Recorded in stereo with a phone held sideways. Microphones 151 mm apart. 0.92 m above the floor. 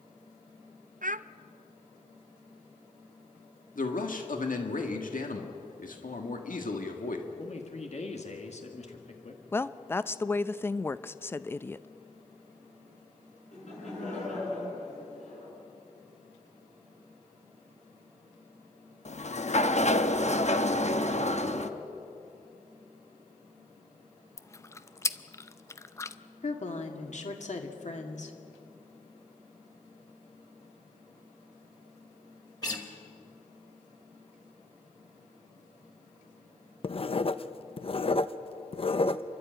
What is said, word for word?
The rush of an enraged animal is far more easily avoided. Only three days, eh? Said Mister Pickwick. Well, that's the way the thing works, said the idiot. Purblind and short-sighted friends.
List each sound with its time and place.
1.0 s a child speaking: 70° right (ahead or behind), 0.6 m
3.8 s a man speaking: 70° left (ahead or behind), 1.8 m
7.4 s a man speaking: 50° left (ahead or behind), 2 m
9.5 s a woman speaking: 15° left (ahead or behind), 0.5 m
13.5 s laughter: 55° left (ahead or behind), 9.5 m
19.1 s a sliding door: 55° left (ahead or behind), 0.8 m
24.4 s chewing: 20° left (ahead or behind), 0.6 m
26.4 s a woman speaking: 55° left (ahead or behind), 2 m
32.6 s a guitar: 30° left (ahead or behind), 2 m
36.8 s writing: 40° left (ahead or behind), 0.6 m